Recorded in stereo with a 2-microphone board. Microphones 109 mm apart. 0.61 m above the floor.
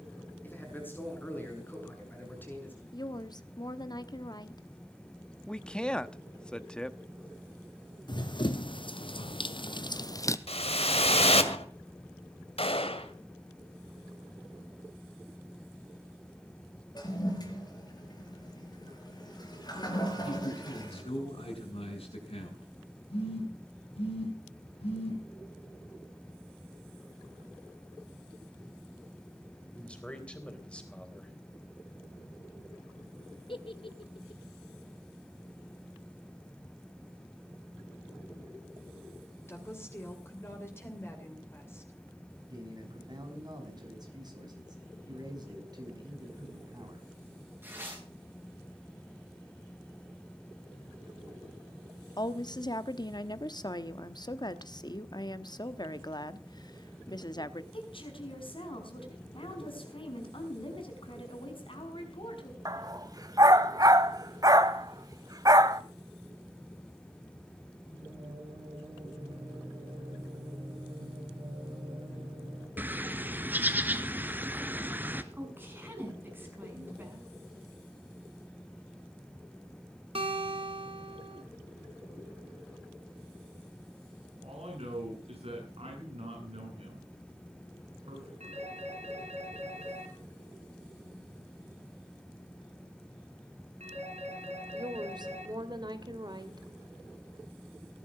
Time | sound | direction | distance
0.4 | a man speaking | 20° left (ahead or behind) | 6 m
2.9 | a woman speaking | 40° left (ahead or behind) | 1.2 m
5.5 | a man speaking | 10° left (ahead or behind) | 0.7 m
8.1 | running footsteps | 45° left (ahead or behind) | 1.5 m
10.5 | a whoosh | 65° left (ahead or behind) | 1.9 m
12.6 | a gunshot | 60° left (ahead or behind) | 1.9 m
16.9 | a toilet flushing | 40° left (ahead or behind) | 4.5 m
20.2 | a man speaking | 60° left (ahead or behind) | 6.5 m
23.1 | a phone buzzing | 65° left (ahead or behind) | 7.5 m
29.7 | a man speaking | 10° left (ahead or behind) | 3.5 m
33.5 | a giggle | 50° left (ahead or behind) | 1.2 m
39.5 | a woman speaking | 20° left (ahead or behind) | 2.5 m
42.5 | a man speaking | 40° right (ahead or behind) | 6 m
47.6 | tearing paper | 20° right (ahead or behind) | 9.5 m
52.2 | a woman speaking | 40° left (ahead or behind) | 1.0 m
57.7 | a woman speaking | 55° left (ahead or behind) | 5 m
62.6 | a dog barking | 35° right (ahead or behind) | 1.0 m
67.9 | singing | 50° right (ahead or behind) | 5.5 m
72.8 | a bird | 15° right (ahead or behind) | 1.3 m
75.3 | a woman speaking | 20° right (ahead or behind) | 6.5 m
80.2 | a guitar | 60° right (ahead or behind) | 2.5 m
84.4 | a man speaking | 65° right (ahead or behind) | 7.5 m
88.4 | a phone ringing | 85° right | 7 m
94.7 | a woman speaking | 40° right (ahead or behind) | 2.5 m